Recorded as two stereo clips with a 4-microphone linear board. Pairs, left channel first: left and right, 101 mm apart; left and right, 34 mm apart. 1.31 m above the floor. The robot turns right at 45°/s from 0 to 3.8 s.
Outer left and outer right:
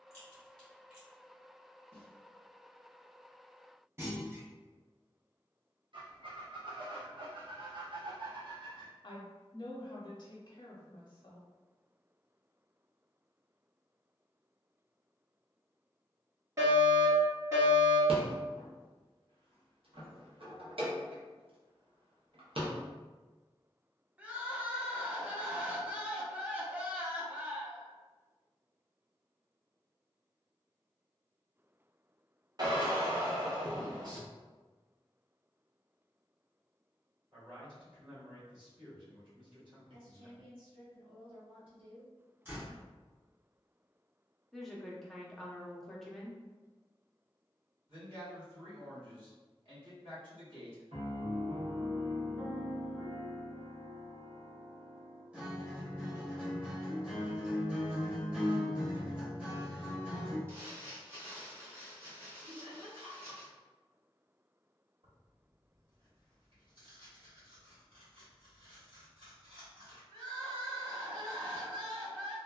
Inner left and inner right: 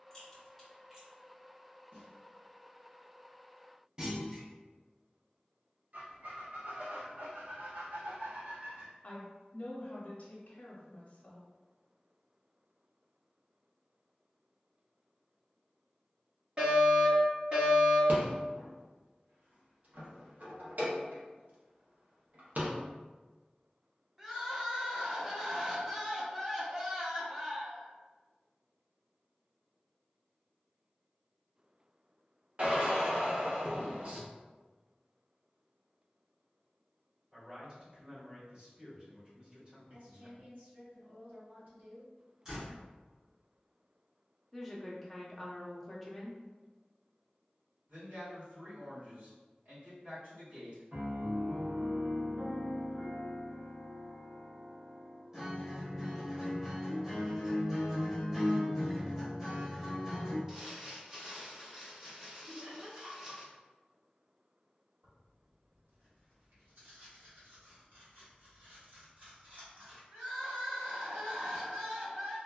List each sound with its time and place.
0.1 s a crack: 30° left (ahead or behind), 1.7 m; by 1.1 s 15° right (ahead or behind), 1.7 m
1.9 s a snare drum: 65° right (ahead or behind), 1.4 m; by 2.1 s 75° right (ahead or behind), 1.4 m
4.0 s a clunk: 25° right (ahead or behind), 0.7 m
5.9 s a squeak: 55° right (ahead or behind), 0.7 m
9.0 s a woman speaking: 45° left (ahead or behind), 0.8 m
16.6 s a fire alarm: 35° right (ahead or behind), 2.0 m
18.1 s a rattle: 65° right (ahead or behind), 0.7 m
24.2 s crying: 15° right (ahead or behind), 0.6 m
32.6 s a drill: 40° right (ahead or behind), 0.7 m
37.3 s a man speaking: 45° right (ahead or behind), 1.8 m
39.9 s a woman speaking: 75° right (ahead or behind), 1.4 m
42.5 s a door slam: 25° right (ahead or behind), 1.3 m
44.5 s a woman speaking: centre (ahead or behind), 0.6 m
47.9 s a man speaking: 60° right (ahead or behind), 1.9 m
50.9 s a piano: 75° right (ahead or behind), 1.1 m
55.3 s a guitar: 10° right (ahead or behind), 0.9 m
60.5 s crumpling: 25° right (ahead or behind), 1.0 m
62.5 s laughter: 80° right, 1.6 m
65.0 s tearing paper: 80° right, 1.8 m
70.1 s crying: 65° right (ahead or behind), 1.7 m